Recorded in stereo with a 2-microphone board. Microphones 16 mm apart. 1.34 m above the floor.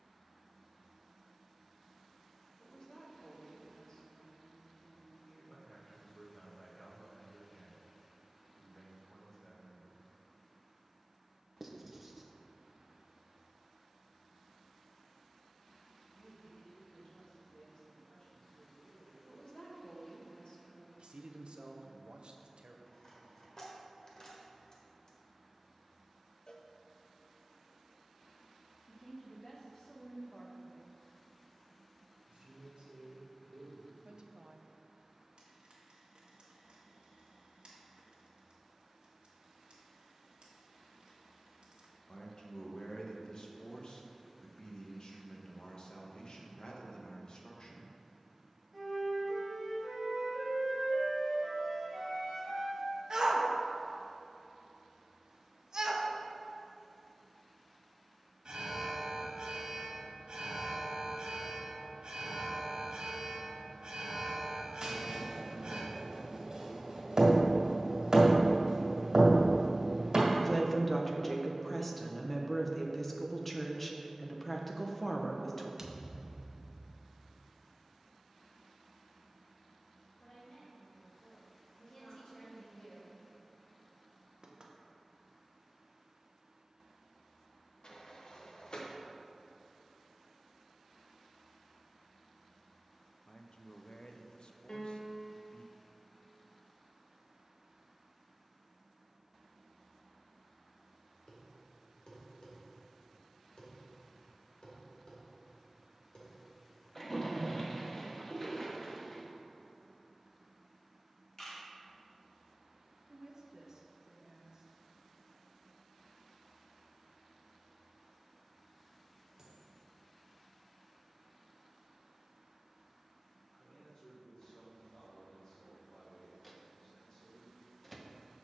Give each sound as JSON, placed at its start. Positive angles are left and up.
{"t": 2.6, "sound": "a woman speaking", "side_deg": 55, "distance_m": 1.7}
{"t": 5.5, "sound": "a man speaking", "side_deg": 20, "distance_m": 1.3}
{"t": 11.6, "sound": "writing", "side_deg": -10, "distance_m": 0.7}
{"t": 16.1, "sound": "a man speaking", "side_deg": 55, "distance_m": 2.0}
{"t": 19.3, "sound": "a woman speaking", "side_deg": 65, "distance_m": 1.5}
{"t": 21.0, "sound": "a man speaking", "side_deg": -75, "distance_m": 0.7}
{"t": 22.9, "sound": "a dropped coin", "side_deg": 40, "distance_m": 1.4}
{"t": 26.5, "sound": "a cowbell", "side_deg": 40, "distance_m": 0.6}
{"t": 28.9, "sound": "a woman speaking", "side_deg": 35, "distance_m": 0.7}
{"t": 32.3, "sound": "a man speaking", "side_deg": -75, "distance_m": 1.8}
{"t": 34.0, "sound": "a woman speaking", "side_deg": -50, "distance_m": 0.6}
{"t": 35.4, "sound": "frying", "side_deg": -80, "distance_m": 1.4}
{"t": 42.1, "sound": "a man speaking", "side_deg": 50, "distance_m": 1.0}
{"t": 48.7, "sound": "a flute", "side_deg": 15, "distance_m": 2.5}
{"t": 53.1, "sound": "a shout", "side_deg": -40, "distance_m": 0.9}
{"t": 58.5, "sound": "an alarm", "side_deg": -50, "distance_m": 1.1}
{"t": 64.8, "sound": "tapping", "side_deg": -40, "distance_m": 1.8}
{"t": 70.3, "sound": "a woman speaking", "side_deg": 10, "distance_m": 0.9}
{"t": 75.8, "sound": "a thud", "side_deg": -25, "distance_m": 0.6}
{"t": 80.2, "sound": "a woman speaking", "side_deg": 70, "distance_m": 2.5}
{"t": 81.8, "sound": "a woman speaking", "side_deg": 50, "distance_m": 2.0}
{"t": 84.4, "sound": "knocking", "side_deg": -50, "distance_m": 0.8}
{"t": 87.8, "sound": "a sliding door", "side_deg": 50, "distance_m": 0.8}
{"t": 93.3, "sound": "a man speaking", "side_deg": 60, "distance_m": 0.5}
{"t": 94.7, "sound": "a piano", "side_deg": 55, "distance_m": 0.9}
{"t": 101.3, "sound": "a thud", "side_deg": 70, "distance_m": 1.9}
{"t": 107.0, "sound": "a splash", "side_deg": 25, "distance_m": 1.2}
{"t": 111.4, "sound": "a camera shutter", "side_deg": 30, "distance_m": 1.6}
{"t": 113.1, "sound": "a woman speaking", "side_deg": -30, "distance_m": 1.1}
{"t": 119.4, "sound": "a dropped coin", "side_deg": -35, "distance_m": 1.1}
{"t": 123.5, "sound": "a man speaking", "side_deg": 45, "distance_m": 1.2}
{"t": 126.4, "sound": "a microwave", "side_deg": 10, "distance_m": 0.6}